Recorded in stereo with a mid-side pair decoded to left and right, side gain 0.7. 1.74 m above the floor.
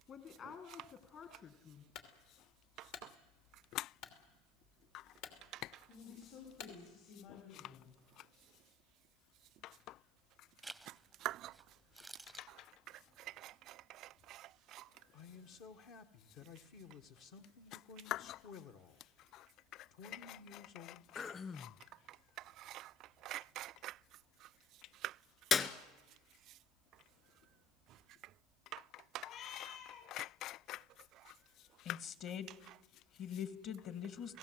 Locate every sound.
0.1 s a woman speaking: 40° left, 2 m
1.9 s a clunk: 70° left, 3 m
5.9 s a woman speaking: 65° left, 6 m
10.6 s a zipper: 10° right, 0.6 m
15.1 s a man speaking: 65° left, 1.5 m
21.1 s throat clearing: 30° left, 1.4 m
25.5 s a clap: 30° left, 1.7 m
29.2 s a cat meowing: 50° left, 7.5 m
31.9 s a woman speaking: 50° left, 2.5 m